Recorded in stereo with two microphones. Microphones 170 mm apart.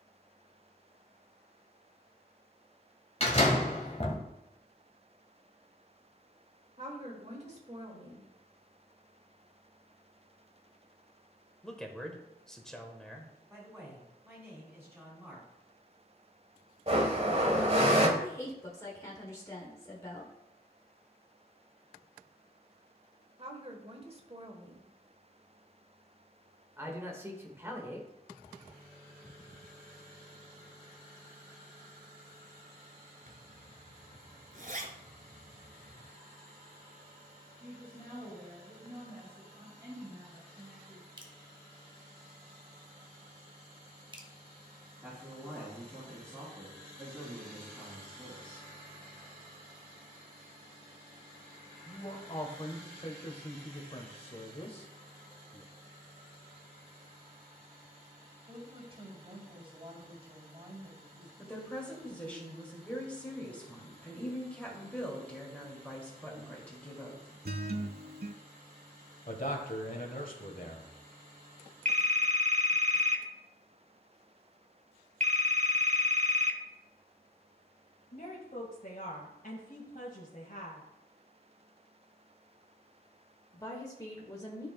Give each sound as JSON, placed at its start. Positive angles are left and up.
{"t": 3.2, "sound": "a door slam", "side_deg": 40, "distance_m": 1.4}
{"t": 6.8, "sound": "a woman speaking", "side_deg": -40, "distance_m": 1.7}
{"t": 11.6, "sound": "a man speaking", "side_deg": 5, "distance_m": 1.2}
{"t": 13.5, "sound": "a man speaking", "side_deg": -15, "distance_m": 4.0}
{"t": 16.9, "sound": "a blender", "side_deg": -40, "distance_m": 1.3}
{"t": 18.2, "sound": "a woman speaking", "side_deg": 20, "distance_m": 1.4}
{"t": 23.4, "sound": "a woman speaking", "side_deg": -35, "distance_m": 1.1}
{"t": 26.8, "sound": "a man speaking", "side_deg": -15, "distance_m": 1.4}
{"t": 33.3, "sound": "a zipper", "side_deg": -55, "distance_m": 1.1}
{"t": 37.6, "sound": "a woman speaking", "side_deg": -20, "distance_m": 3.5}
{"t": 41.2, "sound": "dripping", "side_deg": -30, "distance_m": 1.1}
{"t": 45.0, "sound": "a man speaking", "side_deg": -15, "distance_m": 3.0}
{"t": 51.9, "sound": "a man speaking", "side_deg": 35, "distance_m": 1.2}
{"t": 58.5, "sound": "a woman speaking", "side_deg": -30, "distance_m": 2.5}
{"t": 61.4, "sound": "a woman speaking", "side_deg": 10, "distance_m": 1.9}
{"t": 67.5, "sound": "a guitar", "side_deg": -65, "distance_m": 0.6}
{"t": 69.3, "sound": "a man speaking", "side_deg": 55, "distance_m": 1.3}
{"t": 71.8, "sound": "a phone ringing", "side_deg": -45, "distance_m": 0.7}
{"t": 78.1, "sound": "a woman speaking", "side_deg": 55, "distance_m": 1.8}
{"t": 83.5, "sound": "a woman speaking", "side_deg": 20, "distance_m": 1.0}